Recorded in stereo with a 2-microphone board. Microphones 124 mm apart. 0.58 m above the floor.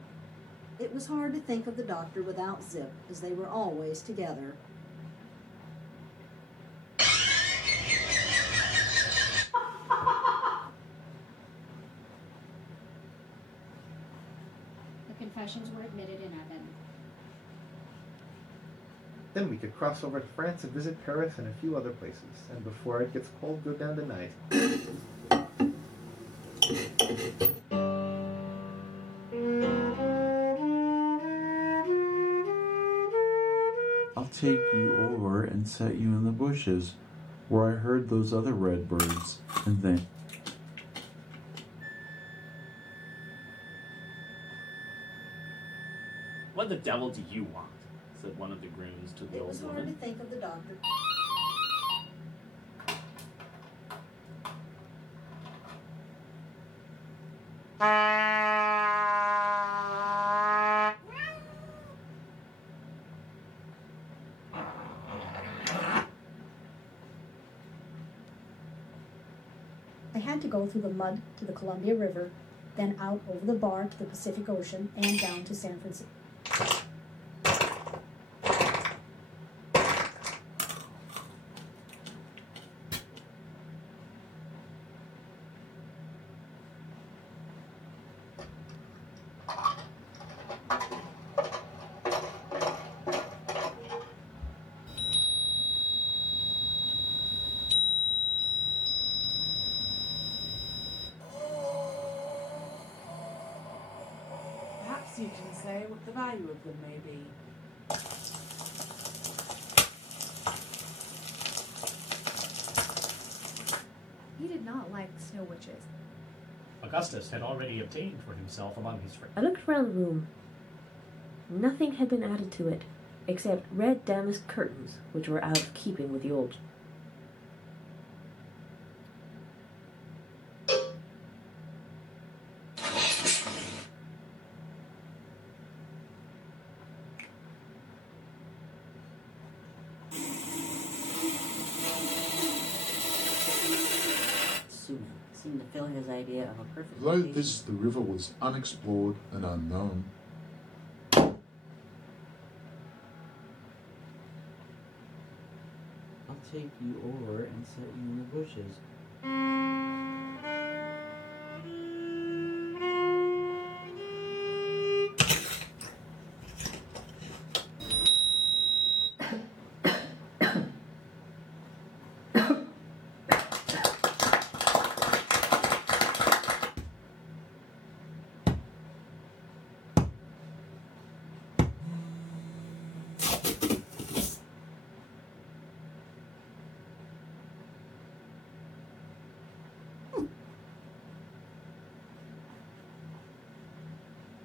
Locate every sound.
0.8 s a woman speaking: 25° right (ahead or behind), 0.7 m
7.0 s a bird: 10° right (ahead or behind), 1.2 m
9.5 s laughter: 10° left (ahead or behind), 0.7 m
15.1 s a woman speaking: 55° left (ahead or behind), 1.5 m
19.4 s a man speaking: 15° right (ahead or behind), 0.7 m
24.5 s chopping: 30° right (ahead or behind), 0.6 m
27.7 s a piano: 70° left (ahead or behind), 1.1 m
29.3 s a flute: 70° left (ahead or behind), 0.6 m
34.2 s a man speaking: 20° right (ahead or behind), 0.6 m
39.0 s chewing: 30° left (ahead or behind), 0.9 m
41.8 s a flute: 80° left, 1.2 m
46.5 s a man speaking: 40° right (ahead or behind), 0.9 m
49.3 s a woman speaking: 30° left (ahead or behind), 2.0 m
50.8 s a doorbell: 5° right (ahead or behind), 1.4 m
57.8 s a trumpet: 5° left (ahead or behind), 0.6 m
61.0 s a cat meowing: centre (ahead or behind), 1.1 m
64.5 s a zipper: 50° left (ahead or behind), 1.2 m
70.1 s a woman speaking: 25° left (ahead or behind), 0.8 m
75.0 s cutlery clinking: 70° right (ahead or behind), 1.0 m
76.5 s a crack: 45° left (ahead or behind), 1.9 m
80.6 s chewing: 60° right (ahead or behind), 0.7 m
82.9 s chopping: 35° right (ahead or behind), 1.7 m
88.4 s a dropped coin: 25° left (ahead or behind), 1.9 m
94.9 s a chime: 75° right (ahead or behind), 1.5 m
101.2 s breathing: 35° left (ahead or behind), 1.7 m
104.8 s a woman speaking: 20° left (ahead or behind), 0.9 m
107.9 s frying: 55° left (ahead or behind), 0.7 m
114.4 s a woman speaking: centre (ahead or behind), 0.8 m
116.8 s a man speaking: 30° right (ahead or behind), 1.1 m
119.4 s a woman speaking: 10° right (ahead or behind), 0.6 m
125.5 s a snare drum: 5° right (ahead or behind), 1.6 m
130.7 s a cowbell: 25° left (ahead or behind), 2 m
132.8 s a sneeze: centre (ahead or behind), 1.2 m
137.2 s a finger snap: 20° right (ahead or behind), 0.6 m
140.1 s sawing: 60° right (ahead or behind), 0.7 m
144.7 s a man speaking: 20° right (ahead or behind), 0.8 m
146.9 s a man speaking: 40° right (ahead or behind), 0.9 m
151.1 s a door slam: 50° right (ahead or behind), 0.5 m
156.3 s a man speaking: 60° left (ahead or behind), 1.7 m
159.2 s a violin: 20° left (ahead or behind), 0.6 m
165.2 s chewing: 75° left (ahead or behind), 0.9 m
167.8 s a chime: centre (ahead or behind), 1.3 m
169.2 s a cough: 25° right (ahead or behind), 0.6 m
173.3 s a clap: 40° left (ahead or behind), 0.9 m
176.8 s a thud: 60° right (ahead or behind), 0.9 m
181.8 s a phone buzzing: 55° right (ahead or behind), 1.1 m
183.2 s tape being pulled: 65° left (ahead or behind), 0.9 m
190.1 s a cat meowing: 30° right (ahead or behind), 0.5 m